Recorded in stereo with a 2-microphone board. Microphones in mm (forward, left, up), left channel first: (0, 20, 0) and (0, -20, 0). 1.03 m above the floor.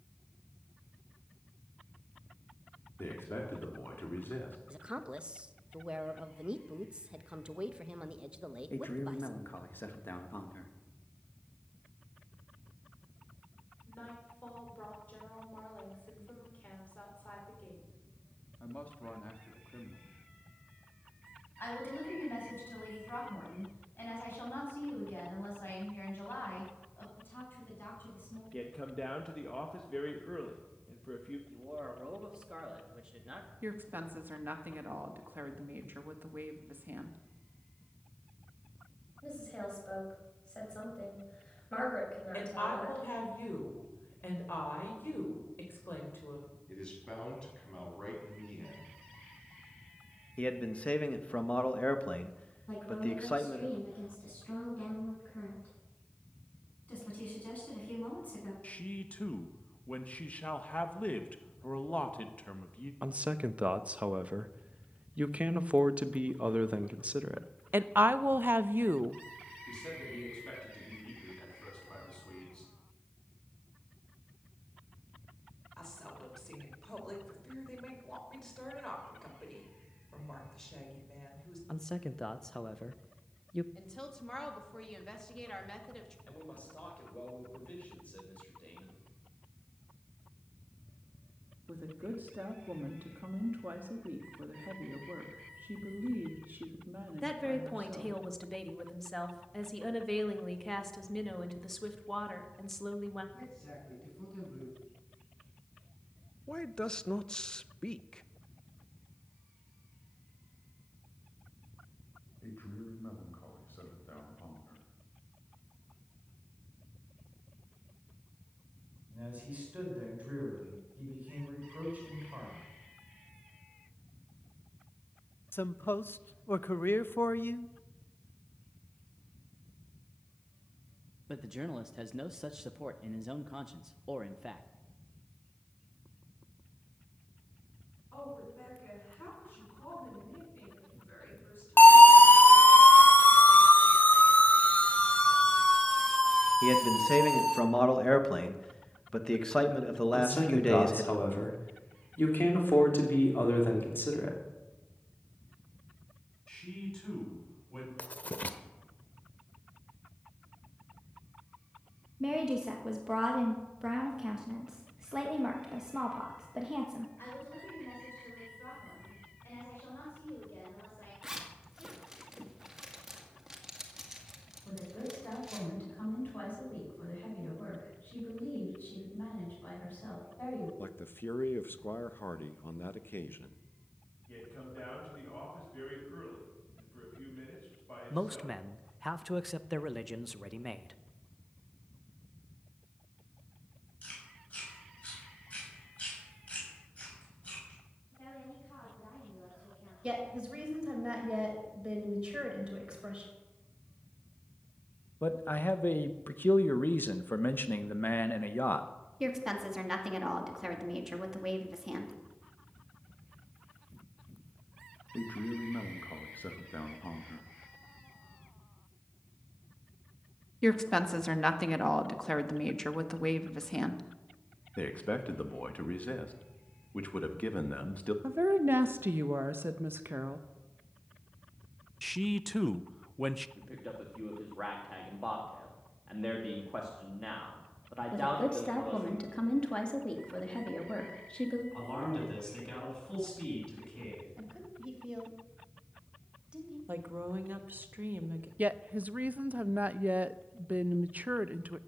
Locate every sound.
3.0 s a man speaking: 80° left, 2.5 m; by 4.6 s 55° left (ahead or behind), 2.5 m
4.7 s a woman speaking: 30° right (ahead or behind), 0.9 m
8.7 s a man speaking: 60° left (ahead or behind), 1.6 m
13.9 s a woman speaking: 45° left (ahead or behind), 4.5 m
18.6 s a man speaking: 40° left (ahead or behind), 2 m
21.6 s a woman speaking: 65° left (ahead or behind), 6.5 m
27.2 s a woman speaking: 55° left (ahead or behind), 7.5 m
28.5 s a man speaking: 20° left (ahead or behind), 1.1 m
31.5 s a man speaking: 20° right (ahead or behind), 2.0 m
33.6 s a woman speaking: 60° right (ahead or behind), 1.6 m
39.2 s a woman speaking: 25° left (ahead or behind), 6 m
42.3 s a woman speaking: 70° left (ahead or behind), 3.5 m
46.7 s a man speaking: 25° left (ahead or behind), 6 m
50.4 s a man speaking: 30° left (ahead or behind), 1.1 m
52.7 s a woman speaking: 40° left (ahead or behind), 8 m
56.9 s a woman speaking: 40° left (ahead or behind), 8 m
58.6 s a man speaking: 40° left (ahead or behind), 1.3 m
63.0 s a man speaking: 35° right (ahead or behind), 0.7 m
67.7 s a woman speaking: 60° right (ahead or behind), 0.6 m
69.7 s a man speaking: 25° left (ahead or behind), 7 m
75.8 s a woman speaking: 10° left (ahead or behind), 4 m
81.7 s a man speaking: 15° left (ahead or behind), 0.5 m
83.8 s a woman speaking: 15° left (ahead or behind), 2 m
86.3 s a man speaking: 40° left (ahead or behind), 5 m
91.7 s a woman speaking: 50° right (ahead or behind), 1.4 m
97.2 s a woman speaking: 5° left (ahead or behind), 1.6 m
103.3 s a man speaking: 15° left (ahead or behind), 8 m
106.5 s a woman speaking: 20° left (ahead or behind), 0.5 m
112.4 s a man speaking: 65° left (ahead or behind), 4 m
119.1 s a man speaking: 35° right (ahead or behind), 5.5 m
125.5 s a man speaking: 70° left (ahead or behind), 0.5 m
131.3 s a man speaking: 15° right (ahead or behind), 0.7 m
138.1 s a woman speaking: 60° left (ahead or behind), 10 m
141.8 s a siren: 55° left (ahead or behind), 2 m; by 147.6 s 10° right (ahead or behind), 2.0 m
146.6 s a man speaking: 20° left (ahead or behind), 1.2 m
150.1 s a man speaking: 60° left (ahead or behind), 2.5 m
156.5 s a man speaking: 20° left (ahead or behind), 8 m
158.0 s writing: 45° left (ahead or behind), 1.0 m
162.2 s a woman speaking: 15° right (ahead or behind), 1.4 m
167.2 s a woman speaking: 80° left, 3.5 m
171.2 s a zipper: 15° right (ahead or behind), 2 m
174.7 s a woman speaking: 50° left (ahead or behind), 9 m
180.8 s a man speaking: 60° left (ahead or behind), 0.7 m
184.3 s a man speaking: 50° left (ahead or behind), 5.5 m
188.1 s a man speaking: centre (ahead or behind), 0.7 m
194.0 s chewing: 35° left (ahead or behind), 6.5 m
198.1 s a woman speaking: 65° left (ahead or behind), 8.5 m
200.0 s a woman speaking: 20° right (ahead or behind), 5 m
205.2 s a man speaking: 55° left (ahead or behind), 0.8 m
209.2 s a woman speaking: 10° right (ahead or behind), 2.5 m
215.1 s a man speaking: 50° left (ahead or behind), 1.2 m
220.6 s a woman speaking: 15° left (ahead or behind), 1.2 m
224.8 s a man speaking: 40° left (ahead or behind), 1.4 m
228.2 s a woman speaking: 70° right (ahead or behind), 0.8 m
232.0 s a man speaking: centre (ahead or behind), 0.5 m
233.6 s a man speaking: centre (ahead or behind), 1.7 m
238.1 s a woman speaking: 25° left (ahead or behind), 2 m
241.7 s a man speaking: 25° left (ahead or behind), 7.5 m
244.4 s a woman speaking: 25° right (ahead or behind), 2.5 m
246.9 s a woman speaking: 60° right (ahead or behind), 1.2 m
248.6 s a woman speaking: 45° right (ahead or behind), 0.5 m